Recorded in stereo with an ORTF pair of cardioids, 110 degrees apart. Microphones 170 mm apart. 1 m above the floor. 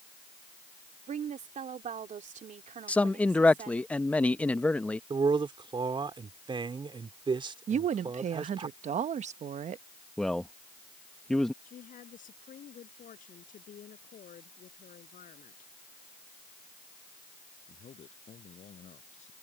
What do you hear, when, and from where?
1.1 s a woman speaking: 45° right
2.9 s a man speaking: 10° left
5.1 s a man speaking: 30° right
7.7 s a woman speaking: 45° right
10.2 s a man speaking: 5° left
11.6 s a woman speaking: 50° left
17.7 s a man speaking: 45° left